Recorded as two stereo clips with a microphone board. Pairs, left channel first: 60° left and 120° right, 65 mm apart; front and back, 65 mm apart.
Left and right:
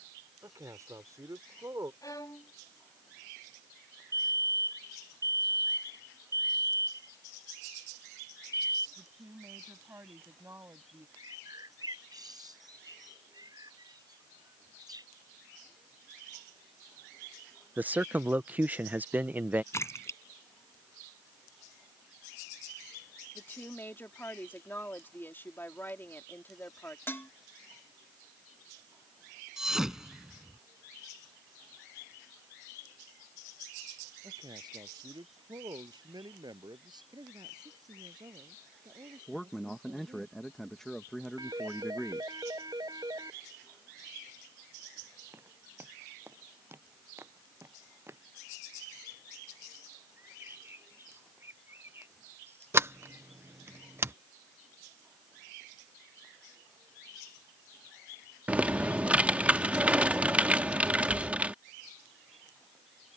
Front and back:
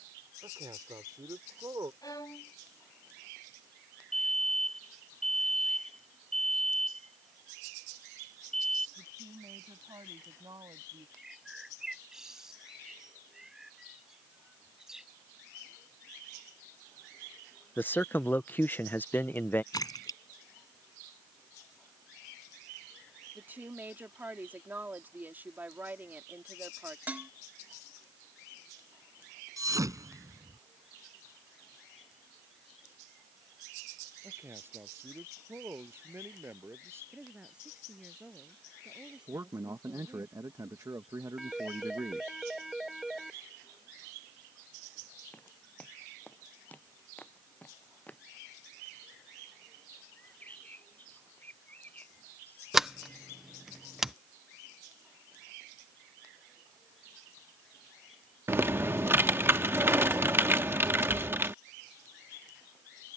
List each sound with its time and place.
0.4 s a man speaking: 160° right
2.0 s a violin: 25° left
4.1 s a fire alarm: 80° right
9.0 s a woman speaking: 175° right
11.2 s a bird: 95° right
17.8 s a man speaking: 60° right
19.7 s a splash: 15° left
23.4 s a woman speaking: 120° left
27.1 s dishes clattering: 115° left
29.6 s a thud: 160° left
34.2 s a man speaking: 125° right
37.1 s a woman speaking: 105° right
39.3 s a man speaking: 145° left
41.4 s a phone ringing: 95° right
45.3 s footsteps: 65° right; by 48.2 s 70° right
50.2 s a bird: 65° right
52.7 s a sliding door: 100° right
58.5 s typing on a keyboard: 175° right